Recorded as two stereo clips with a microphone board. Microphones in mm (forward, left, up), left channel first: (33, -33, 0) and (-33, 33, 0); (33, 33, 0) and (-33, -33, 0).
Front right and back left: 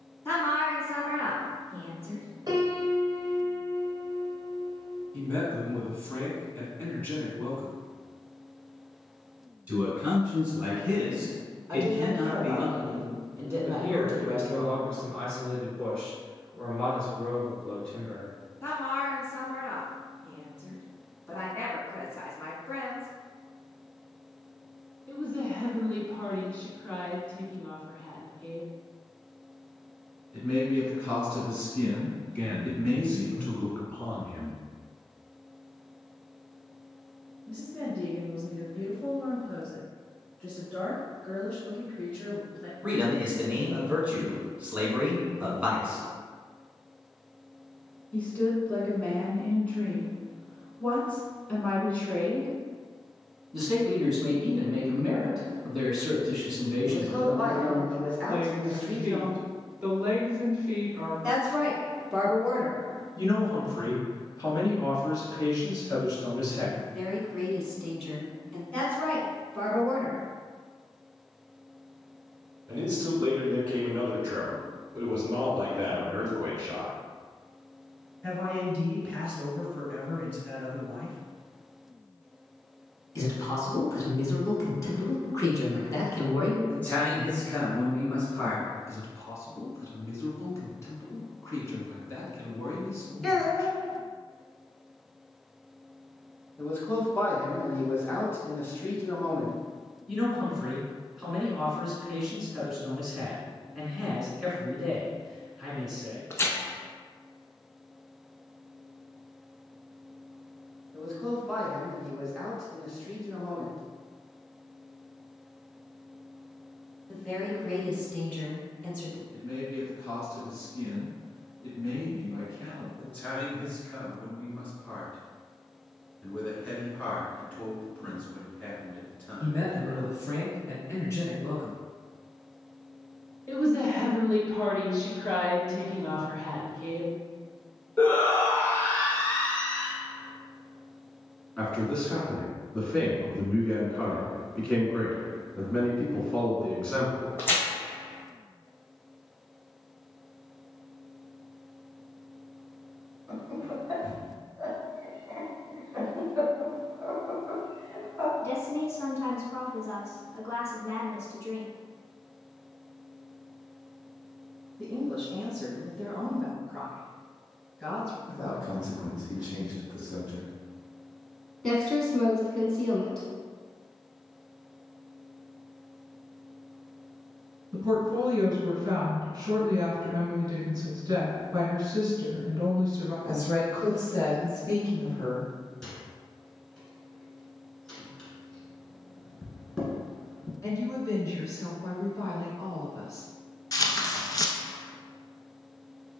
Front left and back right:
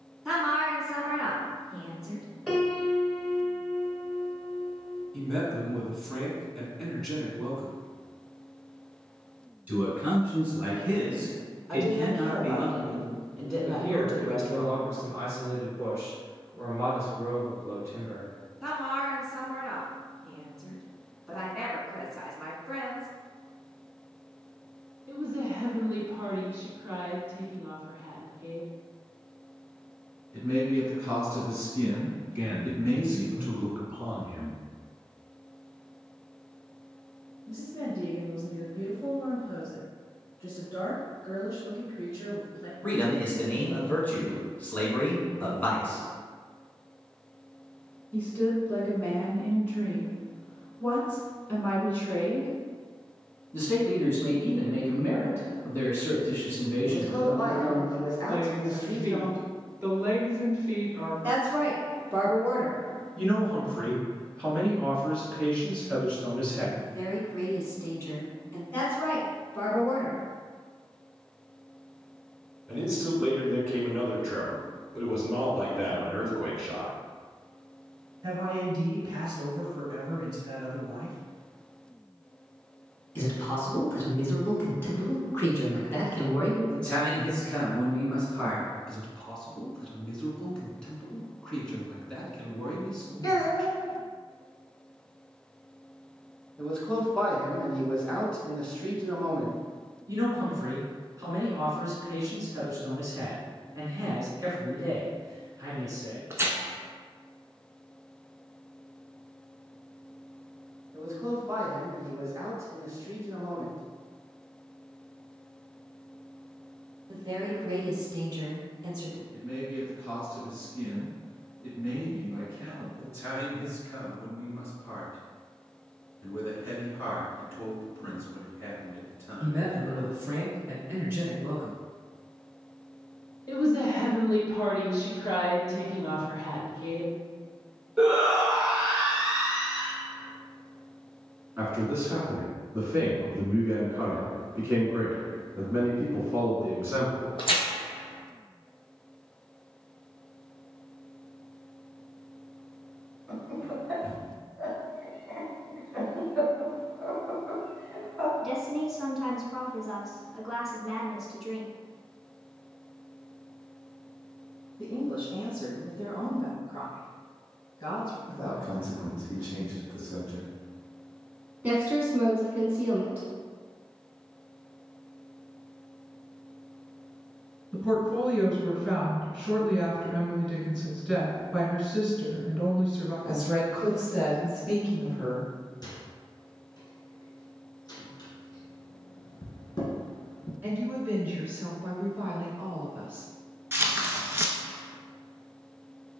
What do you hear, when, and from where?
0.2 s a woman speaking: 65° right, 1.6 m
2.5 s a piano: 140° left, 1.0 m
5.1 s a man speaking: 40° right, 1.1 m
9.7 s a man speaking: 175° right, 1.5 m
11.7 s a woman speaking: 130° left, 1.1 m
13.6 s a man speaking: 25° left, 1.5 m
18.6 s a woman speaking: 40° right, 1.4 m
25.1 s a woman speaking: 100° right, 1.1 m
30.3 s a man speaking: 135° right, 1.8 m
32.4 s a man speaking: 95° right, 1.2 m
37.5 s a woman speaking: 15° left, 1.6 m
42.8 s a man speaking: 85° left, 1.1 m
48.1 s a woman speaking: 5° left, 1.3 m
53.5 s a man speaking: 50° left, 1.8 m
56.9 s a man speaking: 20° left, 1.4 m
58.3 s a woman speaking: 175° right, 1.1 m
61.2 s a woman speaking: 165° right, 1.1 m
63.2 s a man speaking: 30° right, 1.3 m
66.8 s a woman speaking: 45° left, 1.3 m
68.7 s a woman speaking: 10° left, 1.3 m
72.7 s a man speaking: 135° left, 1.1 m
78.2 s a man speaking: 115° right, 1.6 m
83.2 s a man speaking: 10° right, 1.5 m
86.7 s a man speaking: 15° right, 1.1 m
88.9 s a man speaking: 30° right, 1.3 m
93.2 s a child speaking: 40° left, 0.9 m
96.6 s a man speaking: 25° right, 1.1 m
100.1 s a man speaking: 135° right, 1.7 m
106.3 s tearing paper: 90° right, 0.7 m
110.9 s a man speaking: 140° right, 1.4 m
117.1 s a woman speaking: 115° right, 1.5 m
119.3 s a man speaking: 20° right, 1.9 m
123.0 s a man speaking: 10° left, 1.8 m
129.4 s a man speaking: 85° right, 1.6 m
133.5 s a woman speaking: 10° left, 1.8 m
138.0 s a shout: 65° right, 1.1 m
141.6 s a man speaking: 110° right, 1.2 m
147.4 s tearing paper: 25° left, 1.2 m
153.3 s laughter: 120° left, 1.4 m
158.4 s a woman speaking: 50° right, 1.3 m
164.8 s a woman speaking: 20° left, 1.8 m
168.3 s a man speaking: 10° right, 1.7 m
171.6 s a woman speaking: 115° right, 1.4 m
177.7 s a woman speaking: 135° left, 1.5 m
183.2 s a woman speaking: 50° right, 1.8 m
185.8 s a microwave: 30° left, 1.6 m
190.6 s a woman speaking: 80° right, 1.4 m
193.7 s tearing paper: 80° right, 0.6 m